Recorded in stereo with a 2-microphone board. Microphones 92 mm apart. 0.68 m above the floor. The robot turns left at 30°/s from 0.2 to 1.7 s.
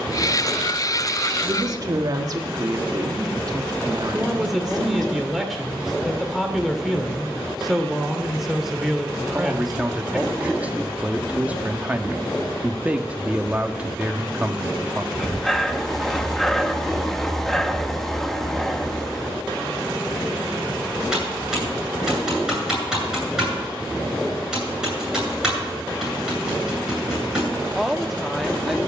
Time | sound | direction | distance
1.4 | a woman speaking | 50° right (ahead or behind) | 1.4 m
4.1 | a man speaking | 5° right (ahead or behind) | 2 m
9.3 | a man speaking | 15° right (ahead or behind) | 0.9 m
15.1 | breathing | centre (ahead or behind) | 0.8 m
21.1 | typing on a keyboard | 5° right (ahead or behind) | 9 m
27.8 | a woman speaking | centre (ahead or behind) | 0.9 m